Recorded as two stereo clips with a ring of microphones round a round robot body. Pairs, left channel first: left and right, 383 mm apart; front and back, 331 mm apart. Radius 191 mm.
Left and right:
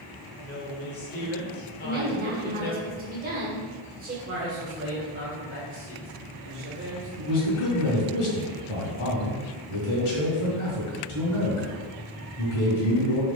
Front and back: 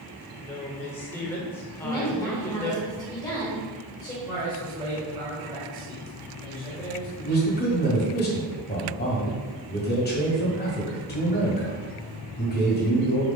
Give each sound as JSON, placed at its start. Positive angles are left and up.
{"t": 0.4, "sound": "a woman speaking", "azimuth_deg": 75, "distance_m": 0.8}
{"t": 1.7, "sound": "a woman speaking", "azimuth_deg": -65, "distance_m": 1.1}
{"t": 4.2, "sound": "a man speaking", "azimuth_deg": -110, "distance_m": 1.3}
{"t": 7.2, "sound": "a man speaking", "azimuth_deg": 55, "distance_m": 1.9}